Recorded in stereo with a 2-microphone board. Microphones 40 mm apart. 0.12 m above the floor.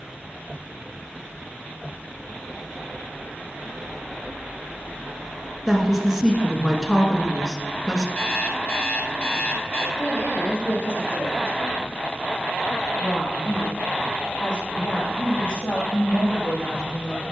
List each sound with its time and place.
5.7 s a woman speaking: 5° right (ahead or behind), 1.4 m
8.2 s an alarm clock: 35° left (ahead or behind), 1.1 m
10.0 s a woman speaking: 55° left (ahead or behind), 4 m
13.0 s a woman speaking: 65° left (ahead or behind), 3 m